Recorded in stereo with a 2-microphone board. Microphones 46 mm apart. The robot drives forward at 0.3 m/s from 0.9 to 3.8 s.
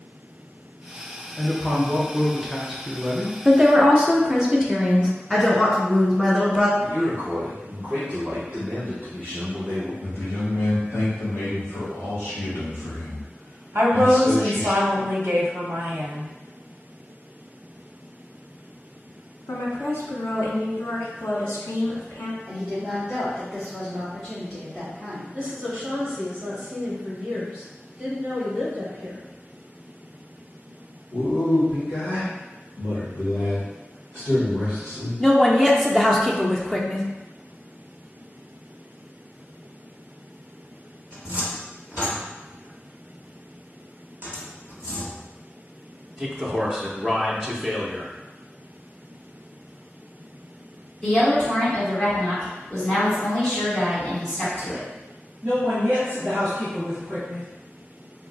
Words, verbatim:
And upon what will the tax be levied? But there were also Presbyterians. I don't want to wound my little brother. You recorded, in great delight, demanded to be shown the way. But the young man thanked the maiden for all she had done for him. I rose and, so and silently gave her my hand. From across the road in New York flowed a stream of panic. And he did not doubt that this was an opportunity at that time. Missus O'Shaughnessy has not seen him for years. Didn't know he lived up here. Ooh, big guy, muttered the lad, stirring restlessly. No one yet, said the housekeeper with quickness. Take the horse and ride to failure. The yellow torrent of the Rappahannock was now his only sure guide, and he stuck to it. No one yet, said the housekeeper with quickness.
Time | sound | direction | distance
1.4 | a man speaking | centre (ahead or behind) | 1.0 m
3.5 | a woman speaking | 25° right (ahead or behind) | 0.5 m
5.3 | a woman speaking | 5° left (ahead or behind) | 0.8 m
6.8 | a man speaking | 40° right (ahead or behind) | 1.1 m
10.0 | a man speaking | 45° left (ahead or behind) | 1.2 m
13.8 | a woman speaking | 50° right (ahead or behind) | 0.7 m
19.5 | a woman speaking | 65° left (ahead or behind) | 0.8 m
22.5 | a woman speaking | 10° right (ahead or behind) | 1.1 m
25.3 | a woman speaking | 25° right (ahead or behind) | 0.7 m
31.1 | a man speaking | 25° left (ahead or behind) | 1.4 m
35.2 | a woman speaking | centre (ahead or behind) | 0.5 m
41.1 | a cupboard door | 35° right (ahead or behind) | 0.6 m
46.2 | a man speaking | 15° right (ahead or behind) | 0.6 m
51.0 | a woman speaking | 10° left (ahead or behind) | 1.5 m
55.4 | a woman speaking | 35° right (ahead or behind) | 1.1 m